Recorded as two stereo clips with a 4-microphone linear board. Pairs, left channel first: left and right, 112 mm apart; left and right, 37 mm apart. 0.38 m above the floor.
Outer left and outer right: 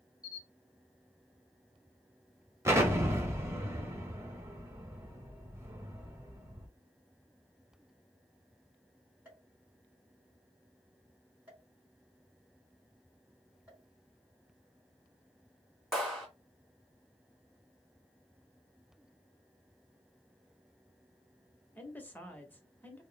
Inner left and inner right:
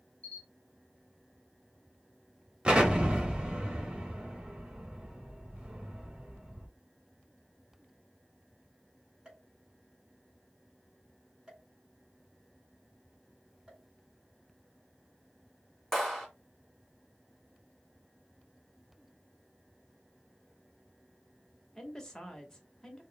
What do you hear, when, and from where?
0.2 s a camera shutter: 30° left (ahead or behind), 1.7 m
2.6 s an explosion: 25° right (ahead or behind), 1.0 m
9.2 s a pop: 15° right (ahead or behind), 3 m
15.9 s a clap: centre (ahead or behind), 3 m
21.8 s a woman speaking: 15° left (ahead or behind), 0.9 m